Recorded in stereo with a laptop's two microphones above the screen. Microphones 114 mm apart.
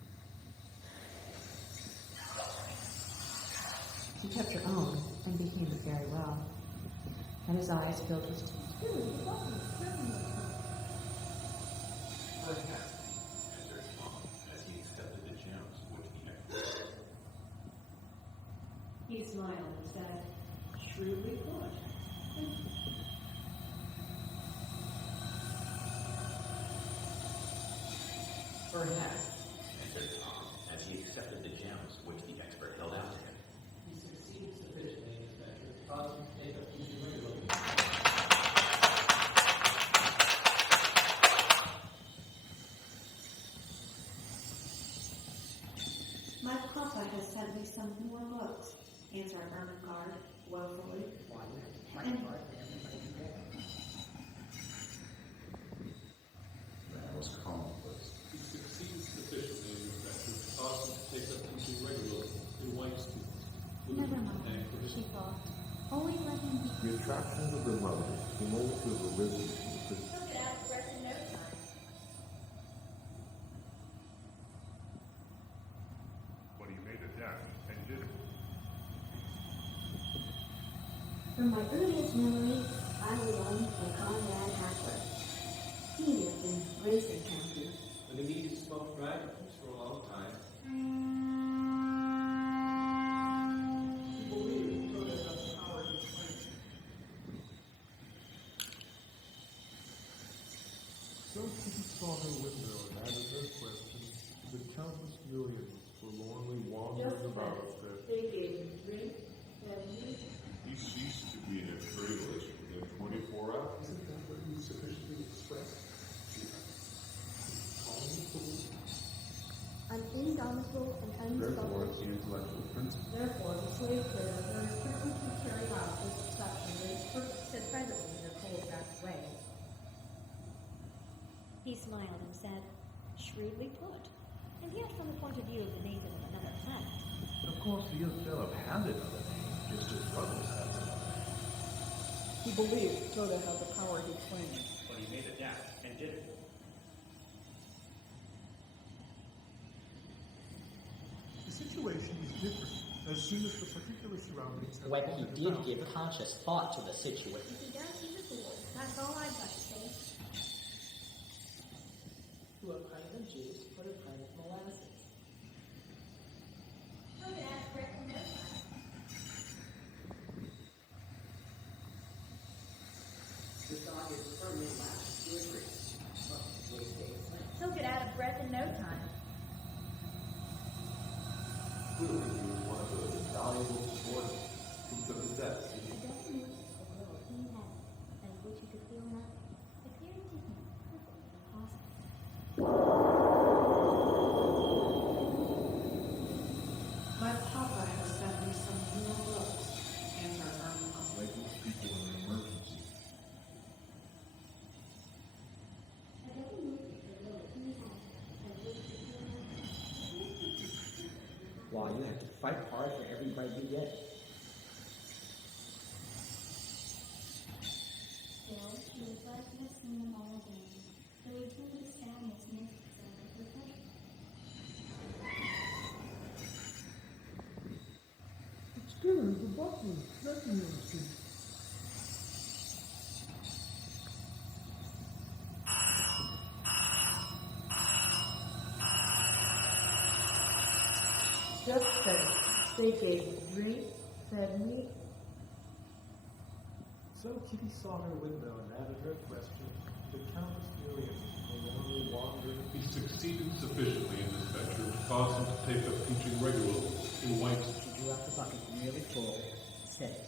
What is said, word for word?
She kept her own and became it very well. And his eyes filled with tears. He smiled and said, "Shrewdly put." "Perhaps," answered Tom, as he accepted the gems which the expert held out to him. He succeeded sufficiently in his venture to cause him to take up easy regularly. "My papa has sent me some more books," answered Ermengarde woefully. "Why, my and, part, that was commonplace. He succeeds sufficiently in his venture to cause him to take up teaching regularly in white students. Never mind, she thought. Only let him be. The attractions of the mother came over to have arisen from the Christian. Took it out of breath in no time. But he made a dash and did it. From my earliest memory, I was on by Conrad Hackler. He lived in Racing County. But he needed to smoke dragons for a long time. He believed he could have the power to train. So he saw her window and added her question. The countless millions forlornly wandering about that they gave him drink and meat. He ceased to be in a trailerist within twenty-four hours. Isn't that what you sufficiently expressed? An indomitable and unspoken. Therefore, the intellectual principle. Therefore, the slave trader very quickly to carry out this exception and said privately in a cold-backed way. He smiled and said, "Shrewdly put, and yet from the point of view of the native of another planet." Of course, the young fellow had another name, just as Ruggles had another name. He believed Toda had the power he claimed. But he made a dash and did it. The situation is different as soon as the particular surroundings have Whether he did about. give conscious thought to the situation. If he does, he's a fool. That's all I've got to say. To a pint of juice, put a pint of molasses. Look at that, Rick, no time. The dog is firmly lashed to a tree. He'll get out of breath in no time. Clearly, he was one of those valuable subordinates who took his death. The definition of the will he had, and which he could feel nothing, appeared to him perfectly impossible. My papa has sent me some more books, answered Ermengarde. Like most people in an emergency. The definition of the will he had, and which he could feel nothing. Wow, you have to fight hard for every bite you get. Still, he was glad to have seen them all again, though he felt his sadness mixed itself with pleasure. It's Dylan, the butler, recognized him. Just then, they gave drink, fed meat. So Kitty saw her window and added her question. The countless millions forlornly wandering. He succeeded sufficiently in this venture to cause him to take up teaching regularly in white. She drew out the bucket nearly full, said,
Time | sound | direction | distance
0.8 | whispering | 30° right (ahead or behind) | 3.5 m
2.1 | a splash | 40° left (ahead or behind) | 3 m
4.2 | a woman speaking | 35° right (ahead or behind) | 0.6 m
8.6 | a man speaking | 35° left (ahead or behind) | 0.9 m
12.4 | a man speaking | 75° right (ahead or behind) | 3 m
16.5 | a gasp | 80° right | 2.5 m
19.1 | a woman speaking | 70° left (ahead or behind) | 2.5 m
28.7 | a man speaking | 50° left (ahead or behind) | 1.7 m
33.9 | a man speaking | 45° right (ahead or behind) | 3.5 m
37.5 | a rattle | 10° right (ahead or behind) | 0.7 m
41.6 | tapping | 65° right (ahead or behind) | 0.7 m
46.4 | a woman speaking | 65° right (ahead or behind) | 1.7 m
51.3 | a man speaking | 15° right (ahead or behind) | 2 m
56.9 | a man speaking | 55° left (ahead or behind) | 3 m
58.3 | a man speaking | 65° left (ahead or behind) | 1.9 m
63.9 | a woman speaking | 45° right (ahead or behind) | 1.0 m
66.8 | a man speaking | 20° left (ahead or behind) | 0.7 m
70.1 | a woman speaking | 55° left (ahead or behind) | 1.5 m
76.6 | a man speaking | 20° right (ahead or behind) | 1.0 m
81.4 | a woman speaking | 50° right (ahead or behind) | 1.5 m
88.1 | a man speaking | 15° right (ahead or behind) | 2.5 m
90.6 | a flute | 10° right (ahead or behind) | 2.5 m
94.2 | a woman speaking | 35° right (ahead or behind) | 3.5 m
98.6 | crushing | 55° right (ahead or behind) | 0.5 m
101.3 | a man speaking | 45° right (ahead or behind) | 0.6 m
107.0 | a woman speaking | 85° left | 2.5 m
110.6 | a man speaking | 60° left (ahead or behind) | 1.3 m
113.8 | a man speaking | 40° left (ahead or behind) | 3 m
119.9 | a woman speaking | 35° left (ahead or behind) | 0.8 m
121.4 | a man speaking | 30° left (ahead or behind) | 1.8 m
123.1 | a woman speaking | 35° left (ahead or behind) | 1.0 m
127.4 | a woman speaking | 10° left (ahead or behind) | 1.1 m
131.7 | a woman speaking | 65° left (ahead or behind) | 0.6 m
137.5 | a man speaking | 15° right (ahead or behind) | 0.6 m
142.4 | a woman speaking | 60° left (ahead or behind) | 0.6 m
144.9 | a man speaking | 75° right (ahead or behind) | 1.2 m
151.5 | a man speaking | 30° right (ahead or behind) | 0.6 m
154.8 | a man speaking | 45° right (ahead or behind) | 0.5 m
157.5 | a woman speaking | 5° right (ahead or behind) | 1.6 m
162.6 | a woman speaking | 50° right (ahead or behind) | 1.1 m
167.2 | a woman speaking | 25° right (ahead or behind) | 2 m
173.7 | a man speaking | 65° left (ahead or behind) | 2.5 m
177.6 | a woman speaking | 15° right (ahead or behind) | 0.5 m
181.9 | a man speaking | 20° left (ahead or behind) | 1.2 m
185.9 | a woman speaking | centre (ahead or behind) | 1.1 m
192.6 | an explosion | 55° left (ahead or behind) | 0.7 m
197.2 | a woman speaking | centre (ahead or behind) | 2 m
201.1 | a man speaking | 15° right (ahead or behind) | 0.9 m
206.2 | a woman speaking | 85° right | 2.5 m
211.7 | a man speaking | 70° left (ahead or behind) | 0.8 m
218.4 | a woman speaking | 80° right | 2 m
224.9 | a cat meowing | 5° right (ahead or behind) | 1.7 m
228.8 | a man speaking | 50° left (ahead or behind) | 0.5 m
235.7 | a doorbell | 15° left (ahead or behind) | 1.2 m
241.7 | a woman speaking | 30° left (ahead or behind) | 0.8 m
247.2 | a man speaking | 35° right (ahead or behind) | 0.9 m
252.7 | a man speaking | 10° left (ahead or behind) | 1.7 m
257.8 | a man speaking | 20° left (ahead or behind) | 0.8 m